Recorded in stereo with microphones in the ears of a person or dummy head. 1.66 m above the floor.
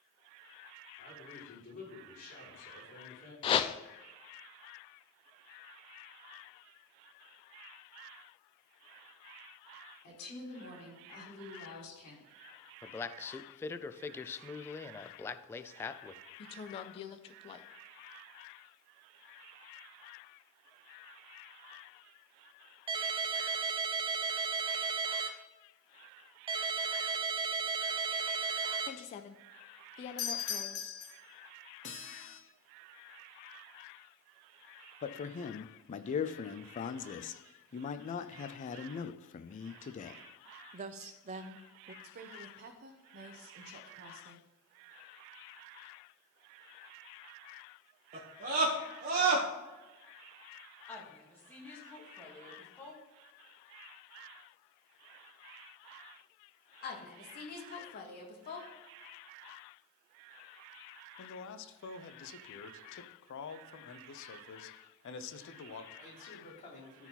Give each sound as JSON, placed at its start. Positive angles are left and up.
{"t": 1.0, "sound": "a man speaking", "side_deg": 40, "distance_m": 5.0}
{"t": 3.4, "sound": "a whoosh", "side_deg": 30, "distance_m": 0.6}
{"t": 10.0, "sound": "a woman speaking", "side_deg": 55, "distance_m": 4.5}
{"t": 12.8, "sound": "a man speaking", "side_deg": 15, "distance_m": 0.6}
{"t": 16.4, "sound": "a woman speaking", "side_deg": 35, "distance_m": 0.6}
{"t": 22.9, "sound": "a ringtone", "side_deg": -25, "distance_m": 0.7}
{"t": 28.9, "sound": "a woman speaking", "side_deg": 35, "distance_m": 0.6}
{"t": 30.2, "sound": "a doorbell", "side_deg": 45, "distance_m": 1.6}
{"t": 31.8, "sound": "a guitar", "side_deg": 35, "distance_m": 1.1}
{"t": 35.0, "sound": "a man speaking", "side_deg": 35, "distance_m": 0.6}
{"t": 40.7, "sound": "a woman speaking", "side_deg": -40, "distance_m": 0.7}
{"t": 42.0, "sound": "a woman speaking", "side_deg": -50, "distance_m": 1.0}
{"t": 48.1, "sound": "a scream", "side_deg": -40, "distance_m": 1.8}
{"t": 50.9, "sound": "a woman speaking", "side_deg": 10, "distance_m": 2.5}
{"t": 56.8, "sound": "a woman speaking", "side_deg": 50, "distance_m": 2.0}
{"t": 61.2, "sound": "a man speaking", "side_deg": 65, "distance_m": 0.9}
{"t": 66.0, "sound": "a man speaking", "side_deg": 40, "distance_m": 3.5}